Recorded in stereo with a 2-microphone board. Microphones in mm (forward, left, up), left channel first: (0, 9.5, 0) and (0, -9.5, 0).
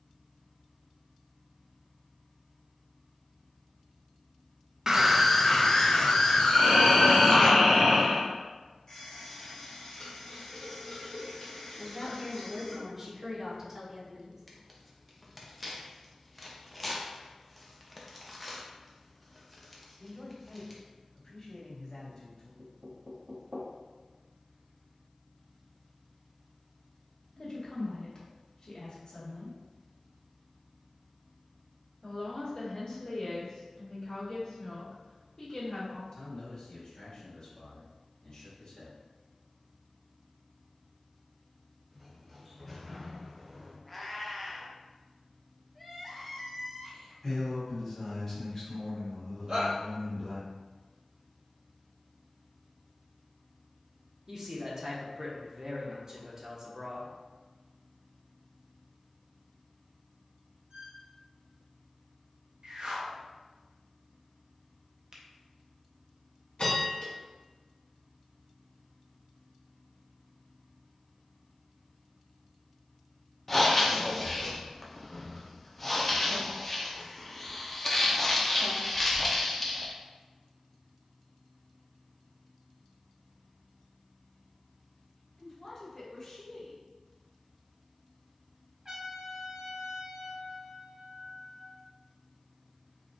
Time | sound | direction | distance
4.9 | a scream | 25° right (ahead or behind) | 0.6 m
6.5 | breathing | 20° right (ahead or behind) | 1.0 m
8.9 | a running tap | 45° left (ahead or behind) | 1.4 m
11.8 | a woman speaking | 30° right (ahead or behind) | 1.0 m
14.5 | tearing paper | 5° left (ahead or behind) | 0.6 m
20.0 | a man speaking | 30° left (ahead or behind) | 1.9 m
22.6 | knocking | 50° right (ahead or behind) | 0.6 m
27.4 | a woman speaking | 45° left (ahead or behind) | 1.2 m
32.0 | a woman speaking | 55° left (ahead or behind) | 1.7 m
36.1 | a man speaking | 50° left (ahead or behind) | 1.9 m
41.9 | a sliding door | 5° right (ahead or behind) | 0.8 m
43.9 | a cat meowing | 5° left (ahead or behind) | 0.7 m
45.8 | crying | 10° left (ahead or behind) | 0.6 m
47.2 | a man speaking | 30° left (ahead or behind) | 1.7 m
49.5 | a shout | 65° right (ahead or behind) | 1.5 m
54.3 | a man speaking | 40° right (ahead or behind) | 1.0 m
60.7 | a squeak | 70° right (ahead or behind) | 1.0 m
62.6 | a whoosh | 45° right (ahead or behind) | 0.8 m
65.1 | a finger snap | 35° right (ahead or behind) | 0.7 m
66.6 | a bell | 50° left (ahead or behind) | 1.8 m
73.5 | breathing | 10° left (ahead or behind) | 0.6 m
85.4 | a woman speaking | 25° left (ahead or behind) | 1.4 m
88.8 | a trumpet | 40° right (ahead or behind) | 1.0 m